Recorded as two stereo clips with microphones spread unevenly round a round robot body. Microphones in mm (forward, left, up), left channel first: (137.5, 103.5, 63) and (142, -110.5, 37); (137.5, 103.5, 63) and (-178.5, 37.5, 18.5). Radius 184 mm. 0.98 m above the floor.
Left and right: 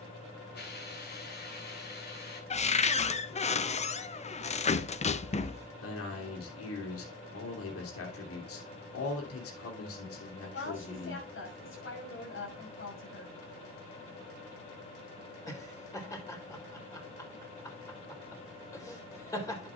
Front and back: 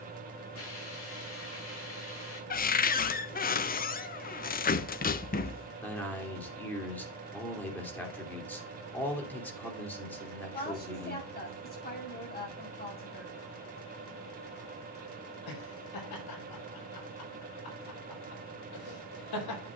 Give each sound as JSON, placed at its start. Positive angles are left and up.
{"t": 0.6, "sound": "a hiss", "azimuth_deg": 55, "distance_m": 6.5}
{"t": 2.5, "sound": "a cupboard door", "azimuth_deg": 60, "distance_m": 0.7}
{"t": 5.8, "sound": "a man speaking", "azimuth_deg": 100, "distance_m": 3.0}
{"t": 10.5, "sound": "a woman speaking", "azimuth_deg": 70, "distance_m": 6.5}
{"t": 15.5, "sound": "laughter", "azimuth_deg": 15, "distance_m": 4.0}